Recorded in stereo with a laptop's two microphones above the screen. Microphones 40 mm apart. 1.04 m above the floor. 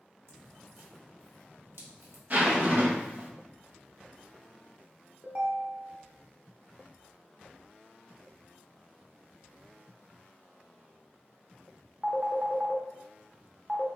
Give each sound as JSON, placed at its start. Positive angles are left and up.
{"t": 0.3, "sound": "dripping", "side_deg": -75, "distance_m": 1.3}
{"t": 2.3, "sound": "a zipper", "side_deg": -45, "distance_m": 1.2}
{"t": 5.2, "sound": "a ringtone", "side_deg": -40, "distance_m": 0.8}
{"t": 12.0, "sound": "a phone ringing", "side_deg": -15, "distance_m": 0.6}